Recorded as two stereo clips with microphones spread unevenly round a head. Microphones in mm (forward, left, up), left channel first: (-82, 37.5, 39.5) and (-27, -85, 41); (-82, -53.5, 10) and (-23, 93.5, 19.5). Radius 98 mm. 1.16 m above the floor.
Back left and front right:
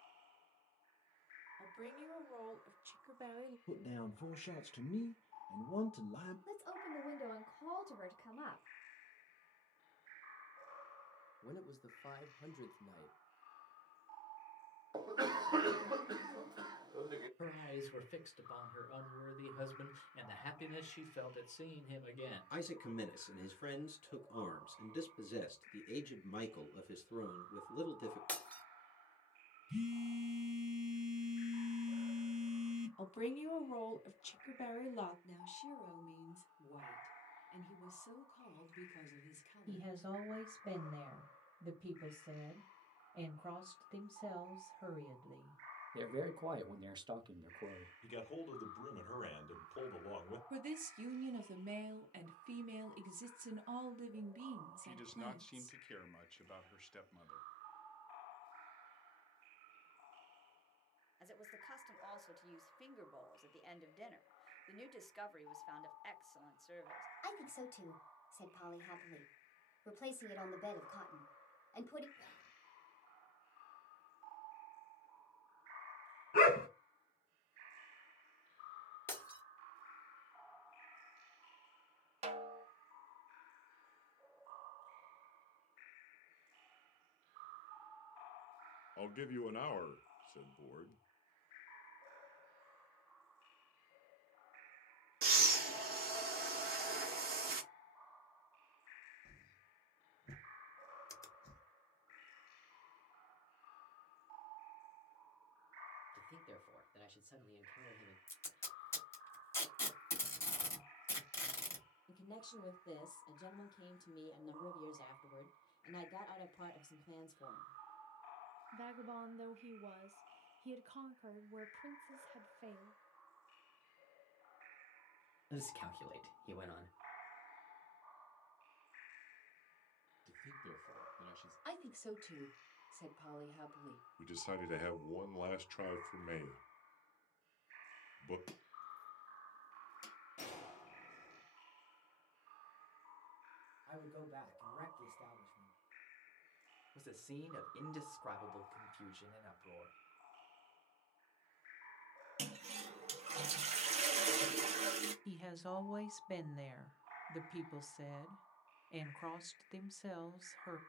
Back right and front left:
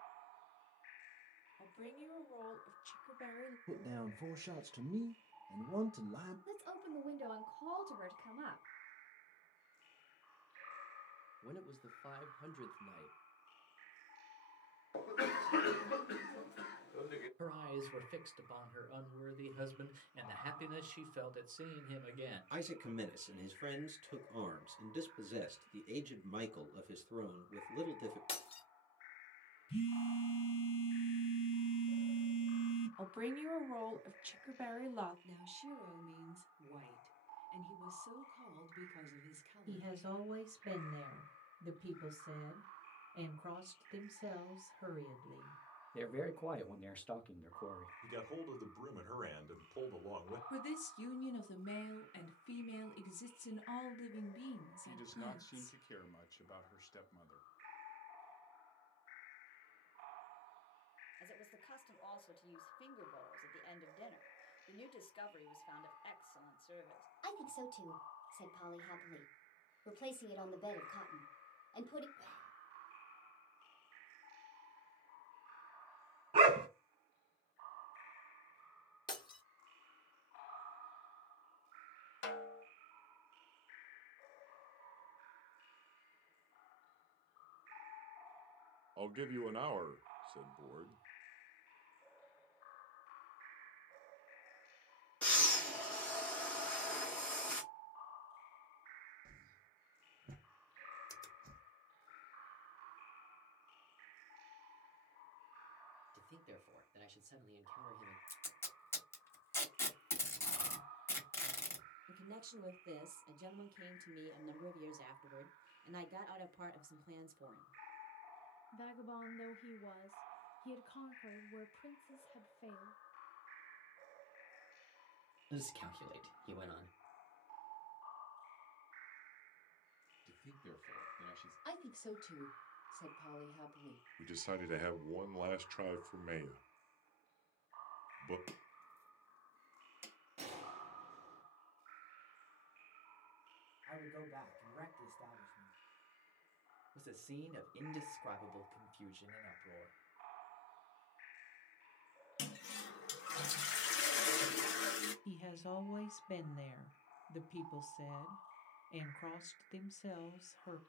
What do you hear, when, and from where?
1.6 s a woman speaking: 160° right, 1.3 m; by 3.6 s 105° right, 0.5 m
3.7 s a man speaking: 135° left, 0.6 m
6.5 s a woman speaking: 60° left, 0.7 m
11.4 s a man speaking: 170° left, 0.5 m
14.9 s a cough: 130° right, 0.6 m
17.4 s a man speaking: 95° left, 1.0 m
22.5 s a man speaking: 105° left, 1.3 m
28.3 s breaking glass: 165° right, 1.1 m
29.7 s a phone buzzing: 150° right, 0.8 m
33.0 s a woman speaking: 150° left, 1.1 m
35.2 s a woman speaking: 110° left, 1.0 m
39.7 s a woman speaking: 10° left, 1.1 m
45.9 s a man speaking: 40° right, 0.6 m
48.0 s a man speaking: 135° left, 1.1 m
50.5 s a woman speaking: 90° right, 0.7 m
54.8 s a man speaking: 165° right, 0.8 m
61.2 s a woman speaking: 160° right, 0.9 m
67.2 s a woman speaking: 175° right, 1.3 m
72.2 s whispering: 110° left, 1.4 m
76.3 s a dog barking: 115° left, 1.5 m
79.1 s breaking glass: 175° right, 1.2 m
82.2 s a snare drum: 105° right, 0.7 m
89.0 s a man speaking: 130° left, 0.5 m
95.2 s breathing: 25° right, 0.6 m
99.2 s a whoosh: 100° left, 0.6 m
101.1 s a finger snap: straight behind, 1.1 m
106.1 s a man speaking: 15° left, 1.0 m
108.3 s tape being pulled: 175° left, 1.2 m
112.1 s a woman speaking: 60° left, 0.8 m
118.7 s a woman speaking: 75° right, 0.5 m
125.5 s a man speaking: 65° left, 0.6 m
130.2 s a man speaking: 80° right, 1.4 m
131.7 s a woman speaking: 170° right, 1.3 m
134.2 s a man speaking: 100° left, 0.5 m
138.5 s chopping: 105° left, 0.6 m
140.4 s a gunshot: 110° left, 0.9 m
143.9 s a man speaking: 10° right, 1.0 m
146.9 s a man speaking: 25° left, 1.0 m
152.4 s a toilet flushing: 105° right, 0.5 m
155.2 s a woman speaking: 155° right, 0.6 m